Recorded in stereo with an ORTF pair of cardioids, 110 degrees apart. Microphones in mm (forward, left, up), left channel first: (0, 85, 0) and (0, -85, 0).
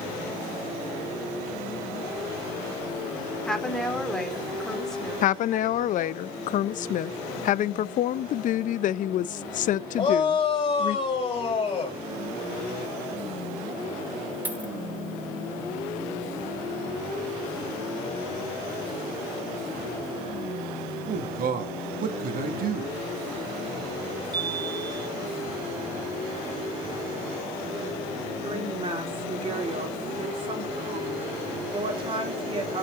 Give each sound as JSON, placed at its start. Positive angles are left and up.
{"t": 3.5, "sound": "a woman speaking", "azimuth_deg": 5, "distance_m": 2.5}
{"t": 5.2, "sound": "a woman speaking", "azimuth_deg": 50, "distance_m": 0.5}
{"t": 10.0, "sound": "a shout", "azimuth_deg": 30, "distance_m": 4.0}
{"t": 14.4, "sound": "a dropped coin", "azimuth_deg": -10, "distance_m": 1.5}
{"t": 21.1, "sound": "a man speaking", "azimuth_deg": -60, "distance_m": 1.7}
{"t": 24.3, "sound": "a chime", "azimuth_deg": -25, "distance_m": 2.0}
{"t": 28.4, "sound": "a woman speaking", "azimuth_deg": -35, "distance_m": 3.5}